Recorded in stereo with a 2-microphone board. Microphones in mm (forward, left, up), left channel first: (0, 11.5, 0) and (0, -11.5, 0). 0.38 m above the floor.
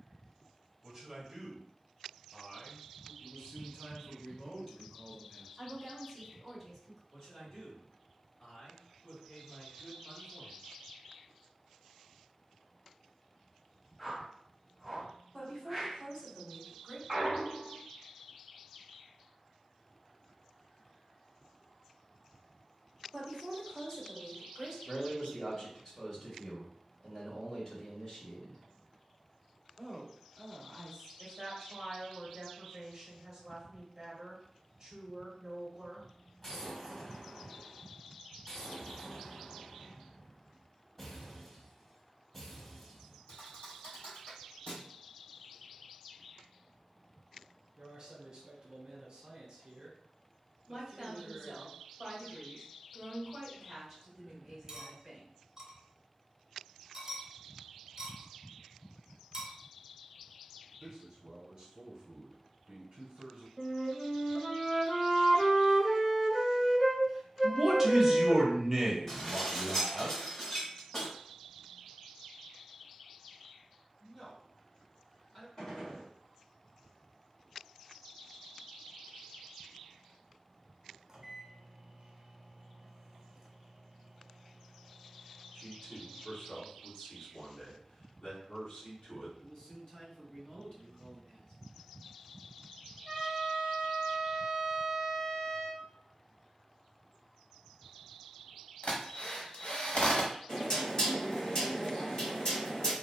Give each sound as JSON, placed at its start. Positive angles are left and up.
{"t": 0.8, "sound": "a man speaking", "side_deg": -5, "distance_m": 1.0}
{"t": 3.2, "sound": "a man speaking", "side_deg": 40, "distance_m": 1.1}
{"t": 5.6, "sound": "a woman speaking", "side_deg": 15, "distance_m": 0.8}
{"t": 7.1, "sound": "a man speaking", "side_deg": 30, "distance_m": 1.1}
{"t": 14.0, "sound": "a whoosh", "side_deg": 5, "distance_m": 1.3}
{"t": 15.3, "sound": "a woman speaking", "side_deg": 55, "distance_m": 2.0}
{"t": 17.1, "sound": "a clunk", "side_deg": -5, "distance_m": 1.5}
{"t": 23.1, "sound": "a woman speaking", "side_deg": -15, "distance_m": 1.0}
{"t": 24.9, "sound": "a man speaking", "side_deg": 35, "distance_m": 1.6}
{"t": 29.8, "sound": "a woman speaking", "side_deg": 0, "distance_m": 0.8}
{"t": 31.2, "sound": "a woman speaking", "side_deg": -10, "distance_m": 1.1}
{"t": 36.4, "sound": "an explosion", "side_deg": 20, "distance_m": 1.4}
{"t": 43.3, "sound": "a thud", "side_deg": 60, "distance_m": 1.9}
{"t": 47.8, "sound": "a man speaking", "side_deg": -35, "distance_m": 1.0}
{"t": 50.7, "sound": "a woman speaking", "side_deg": 15, "distance_m": 1.1}
{"t": 54.7, "sound": "cutlery clinking", "side_deg": -25, "distance_m": 0.6}
{"t": 60.8, "sound": "a man speaking", "side_deg": -30, "distance_m": 1.3}
{"t": 63.6, "sound": "a flute", "side_deg": 0, "distance_m": 0.7}
{"t": 67.4, "sound": "a man speaking", "side_deg": -10, "distance_m": 0.9}
{"t": 69.1, "sound": "dishes clattering", "side_deg": 30, "distance_m": 1.7}
{"t": 74.0, "sound": "a man speaking", "side_deg": 25, "distance_m": 1.1}
{"t": 75.6, "sound": "a gunshot", "side_deg": 30, "distance_m": 1.3}
{"t": 81.1, "sound": "a microwave", "side_deg": -25, "distance_m": 0.6}
{"t": 85.5, "sound": "a man speaking", "side_deg": 50, "distance_m": 1.9}
{"t": 89.4, "sound": "a man speaking", "side_deg": 45, "distance_m": 1.7}
{"t": 93.0, "sound": "a trumpet", "side_deg": 20, "distance_m": 1.5}
{"t": 98.8, "sound": "a drill", "side_deg": 75, "distance_m": 0.7}
{"t": 100.5, "sound": "knocking", "side_deg": 40, "distance_m": 1.8}